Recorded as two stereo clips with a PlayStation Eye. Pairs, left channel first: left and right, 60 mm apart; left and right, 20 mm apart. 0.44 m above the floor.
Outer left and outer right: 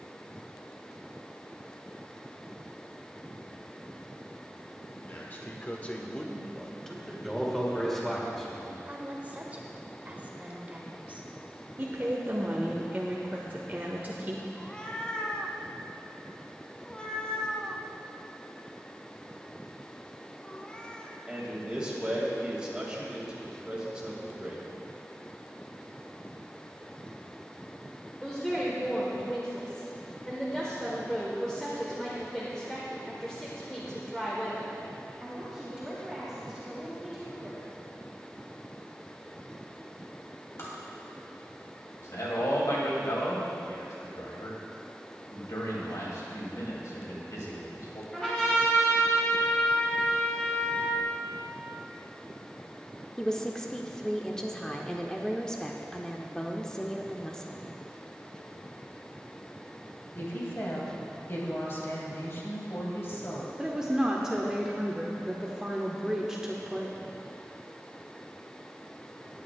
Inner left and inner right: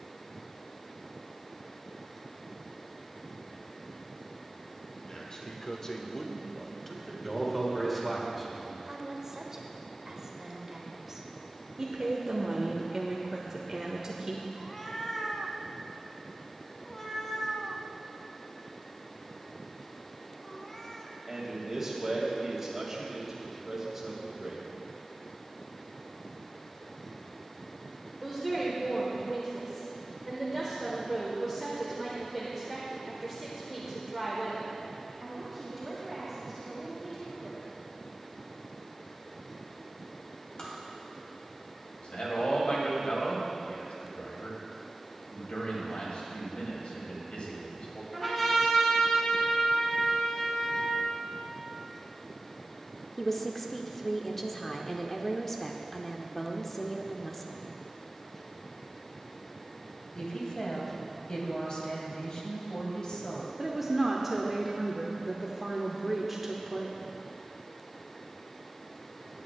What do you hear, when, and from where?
5.0 s a man speaking: 30° left (ahead or behind), 1.1 m; by 8.2 s 5° right (ahead or behind), 3 m
7.2 s a man speaking: 5° left (ahead or behind), 1.8 m
8.8 s a woman speaking: 25° right (ahead or behind), 1.5 m
11.8 s a woman speaking: 30° right (ahead or behind), 1.1 m
14.6 s a cat meowing: 15° left (ahead or behind), 1.0 m
21.3 s a man speaking: 15° right (ahead or behind), 2.5 m
28.2 s a woman speaking: 10° left (ahead or behind), 1.6 m
35.2 s a woman speaking: 5° right (ahead or behind), 2.5 m
40.6 s tapping: 45° left (ahead or behind), 3 m
42.0 s a man speaking: 65° left (ahead or behind), 3 m
48.1 s a trumpet: 15° left (ahead or behind), 3.5 m
53.2 s a woman speaking: 10° left (ahead or behind), 0.7 m
60.1 s a woman speaking: 45° left (ahead or behind), 2.5 m
63.6 s a woman speaking: 10° right (ahead or behind), 1.0 m